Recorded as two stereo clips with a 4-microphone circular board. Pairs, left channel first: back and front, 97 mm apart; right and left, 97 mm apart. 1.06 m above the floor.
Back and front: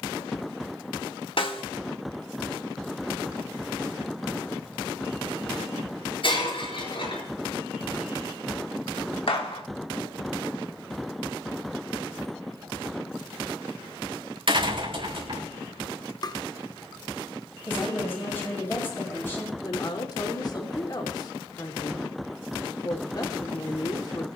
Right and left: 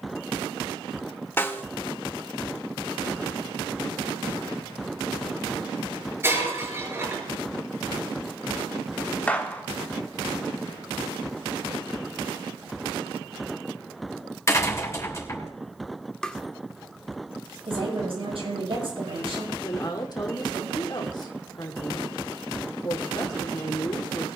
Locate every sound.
1.4 s a snare drum: 155° right, 1.6 m
6.2 s breaking glass: 155° left, 5.5 m
9.3 s a gunshot: 165° right, 2.0 m
14.5 s a door slam: 30° right, 3.5 m
16.2 s tapping: 170° right, 0.8 m
17.7 s a woman speaking: 110° left, 9 m
19.6 s a woman speaking: 135° right, 2.5 m